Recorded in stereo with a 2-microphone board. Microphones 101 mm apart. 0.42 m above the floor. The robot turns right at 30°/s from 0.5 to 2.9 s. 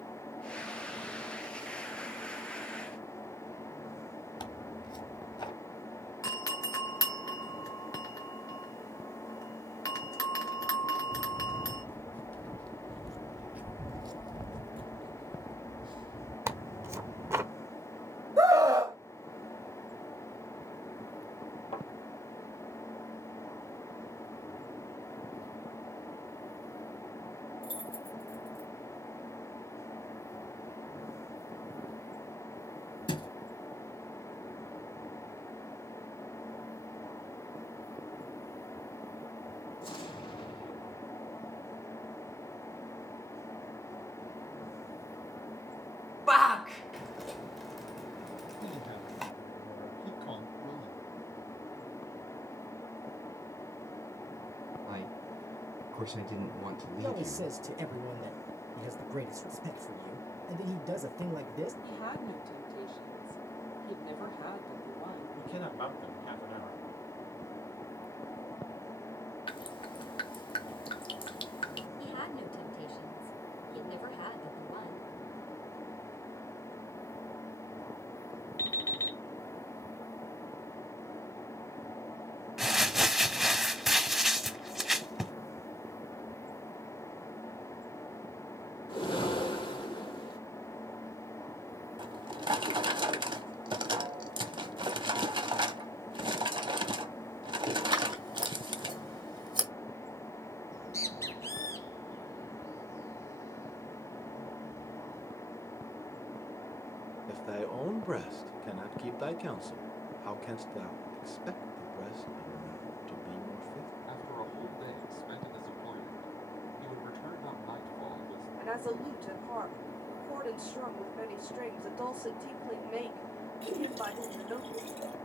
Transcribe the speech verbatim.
Fuck! He has he can't run. I, of course, I didn't want to leave. He always says to everyone that he has the greatest respect for you, and then he does a thing like this. He had no temptations. He'd never had but the one. You cannot bump them in half an hour. He had no temptations. He'd never had but the one. If thy own breast cannot keep thy counsel, how canst thou expect the breast of another to be more fit? After a whole day spent in his employment, he would return about nightfall with... And as a lute and harp, chorded strung with many strings, a dulcet tinkling make to him by whom the note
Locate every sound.
4.4 s tearing paper: 50° left (ahead or behind), 1.0 m
6.2 s a doorbell: 35° left (ahead or behind), 1.4 m
11.1 s footsteps: 25° left (ahead or behind), 1.8 m; by 16.4 s 50° right (ahead or behind), 1.5 m
16.5 s tearing paper: 25° right (ahead or behind), 0.5 m
18.4 s a scream: 35° right (ahead or behind), 2 m
21.7 s a thud: 80° left, 2.5 m
27.6 s keys jangling: 60° left (ahead or behind), 1.8 m
33.1 s a thud: 55° left (ahead or behind), 3.5 m
39.8 s an explosion: 60° left (ahead or behind), 2.5 m
46.3 s a shout: centre (ahead or behind), 1.1 m
48.6 s a man speaking: 60° left (ahead or behind), 3 m
54.9 s a man speaking: 45° right (ahead or behind), 2.5 m
57.0 s a man speaking: 35° right (ahead or behind), 1.1 m
61.8 s a woman speaking: 50° left (ahead or behind), 3 m
65.4 s a man speaking: 55° left (ahead or behind), 2 m
69.5 s dripping: 55° left (ahead or behind), 0.9 m
72.0 s a woman speaking: 65° left (ahead or behind), 3 m
78.6 s an alarm clock: 30° left (ahead or behind), 1.2 m
82.6 s crumpling: 5° right (ahead or behind), 0.9 m
88.9 s a whoosh: 55° left (ahead or behind), 2.5 m
92.0 s a drawer: 55° right (ahead or behind), 0.9 m
97.9 s scissors: 50° right (ahead or behind), 2.5 m
100.7 s a bird: 30° left (ahead or behind), 0.8 m
107.3 s a man speaking: centre (ahead or behind), 1.2 m
114.1 s a man speaking: 50° left (ahead or behind), 3 m
118.6 s a woman speaking: 15° right (ahead or behind), 1.6 m
123.6 s a splash: 85° right, 1.5 m